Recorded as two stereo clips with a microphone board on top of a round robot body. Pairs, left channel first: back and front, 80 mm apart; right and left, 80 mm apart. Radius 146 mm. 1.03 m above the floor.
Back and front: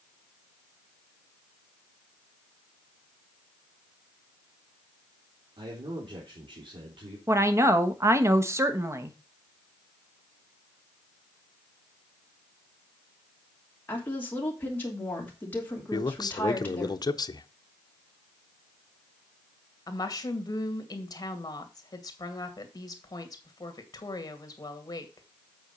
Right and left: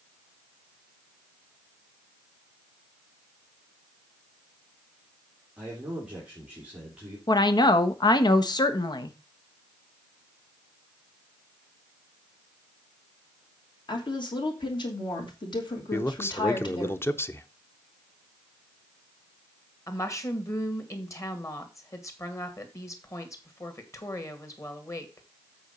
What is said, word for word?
What I know, I know certainly. After this little pinch of warmth, the different He groups looks retired like a to their... little gypsy. A mushroom boom in town lots had sprung up at these points before Victoria was well awake.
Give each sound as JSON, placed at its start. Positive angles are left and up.
{"t": 5.6, "sound": "a man speaking", "azimuth_deg": 15, "distance_m": 3.0}
{"t": 7.3, "sound": "a woman speaking", "azimuth_deg": -55, "distance_m": 1.1}
{"t": 13.9, "sound": "a woman speaking", "azimuth_deg": -110, "distance_m": 2.5}
{"t": 15.9, "sound": "a man speaking", "azimuth_deg": -150, "distance_m": 0.8}
{"t": 19.9, "sound": "a woman speaking", "azimuth_deg": -140, "distance_m": 2.0}